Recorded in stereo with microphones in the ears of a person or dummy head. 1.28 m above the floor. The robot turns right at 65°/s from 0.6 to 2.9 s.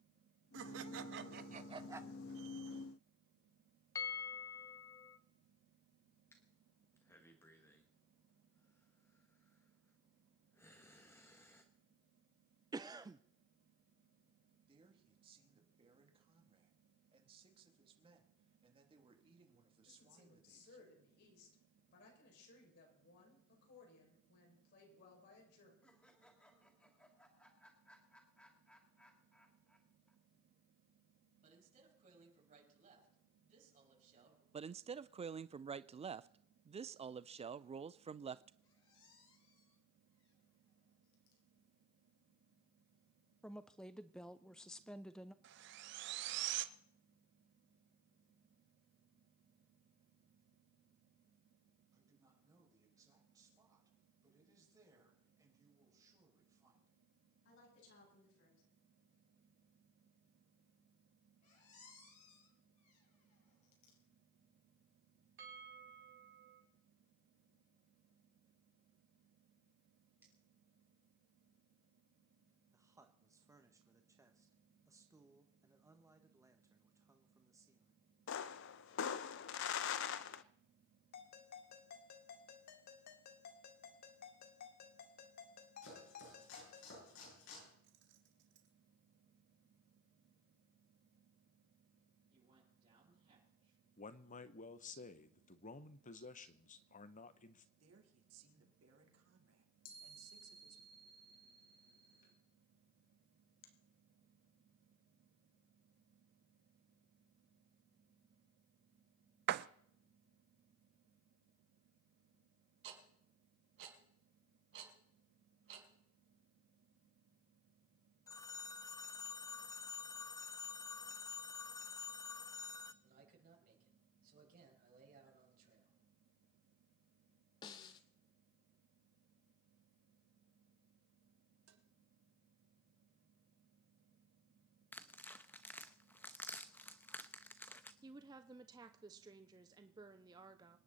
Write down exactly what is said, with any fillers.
Heavy breathing. There he had seen the Baron Conrad and six of his men, and that they were eating one of the swine that they absurd in the East, but I can assure you that one accordion, when played well by a German. But instead of coiling from right to left, this olive shell. But instead of coiling from right to left, this olive shell rolls from left. From a plated belt were suspended an. Furnished with a chest, a stool, and an unlighted lantern which hung from the ceiling. He went down the hatch. One might well say that the Roman possessions are not in... There he had seen the Baron Conrad and six of his... So again, I lay out on the trail. He would have them attack the strangers and burn the Argonne.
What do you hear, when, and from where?
0.5 s laughter: 105° right, 1.2 m; by 2.1 s 5° right, 1.2 m
4.0 s a bell: 20° left (ahead or behind), 0.8 m
6.3 s breathing: 15° left (ahead or behind), 1.5 m
12.7 s a cough: 15° right (ahead or behind), 0.7 m
14.7 s a man speaking: 25° right (ahead or behind), 3 m
19.9 s a woman speaking: 65° left (ahead or behind), 6.5 m
25.8 s laughter: 5° left (ahead or behind), 3 m
31.4 s a man speaking: 40° right (ahead or behind), 6.5 m
34.5 s a man speaking: 30° right (ahead or behind), 0.5 m
38.6 s a squeak: 30° left (ahead or behind), 5 m
43.4 s a woman speaking: 5° left (ahead or behind), 0.7 m
45.4 s sawing: 60° right (ahead or behind), 1.1 m
51.9 s a woman speaking: 20° right (ahead or behind), 6.5 m
57.5 s a woman speaking: 70° left (ahead or behind), 9 m
61.4 s a squeak: 40° left (ahead or behind), 5.5 m
65.4 s a bell: 55° right (ahead or behind), 4 m
70.2 s a finger snap: 10° right (ahead or behind), 4.5 m
72.7 s a man speaking: 15° right (ahead or behind), 1.5 m
78.3 s a pop: 70° left (ahead or behind), 0.7 m
81.1 s a ringtone: 60° left (ahead or behind), 1.7 m
85.8 s chopping: 80° left, 10 m
87.8 s keys jangling: 65° right (ahead or behind), 1.4 m
92.3 s a man speaking: 40° right (ahead or behind), 7 m
94.0 s a man speaking: 40° left (ahead or behind), 0.9 m
97.8 s a man speaking: 80° right, 4 m
99.8 s a chime: 50° left (ahead or behind), 4.5 m
103.6 s a finger snap: 60° left (ahead or behind), 2.5 m
109.5 s a door slam: 60° right (ahead or behind), 0.5 m
112.8 s ticking: 70° right (ahead or behind), 4.5 m
118.3 s a phone ringing: 15° left (ahead or behind), 0.5 m
123.0 s a man speaking: 50° right (ahead or behind), 6 m
127.6 s a snare drum: 25° left (ahead or behind), 1.7 m
131.7 s tapping: 85° right, 3.5 m
134.9 s tearing paper: 10° left (ahead or behind), 0.7 m
138.0 s a woman speaking: 20° right (ahead or behind), 0.7 m